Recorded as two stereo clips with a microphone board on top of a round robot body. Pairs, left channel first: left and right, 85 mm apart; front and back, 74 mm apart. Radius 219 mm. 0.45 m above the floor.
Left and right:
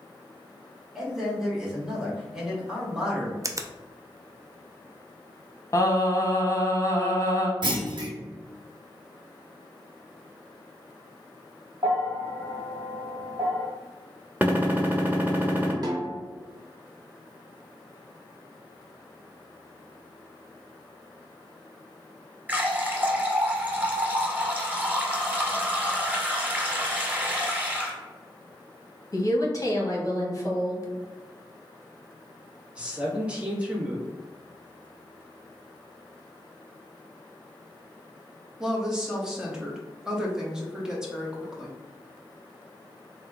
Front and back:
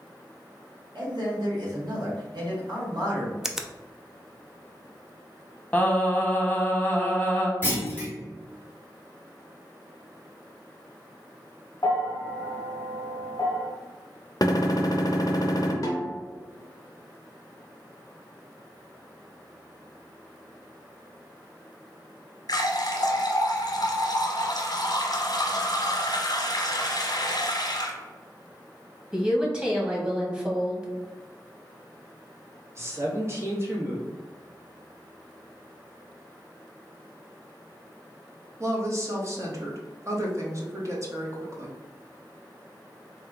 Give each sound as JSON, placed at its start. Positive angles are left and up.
{"t": 0.9, "sound": "a man speaking", "azimuth_deg": -175, "distance_m": 1.8}
{"t": 3.4, "sound": "a finger snap", "azimuth_deg": -100, "distance_m": 0.6}
{"t": 5.7, "sound": "singing", "azimuth_deg": 60, "distance_m": 0.9}
{"t": 7.6, "sound": "a clunk", "azimuth_deg": -115, "distance_m": 1.2}
{"t": 11.8, "sound": "a bell", "azimuth_deg": -55, "distance_m": 0.5}
{"t": 14.4, "sound": "a gunshot", "azimuth_deg": -20, "distance_m": 0.8}
{"t": 15.8, "sound": "a snare drum", "azimuth_deg": -50, "distance_m": 0.6}
{"t": 22.5, "sound": "a running tap", "azimuth_deg": -20, "distance_m": 1.0}
{"t": 29.1, "sound": "a woman speaking", "azimuth_deg": 110, "distance_m": 1.3}
{"t": 32.8, "sound": "a man speaking", "azimuth_deg": -160, "distance_m": 1.3}
{"t": 38.6, "sound": "a woman speaking", "azimuth_deg": -170, "distance_m": 1.2}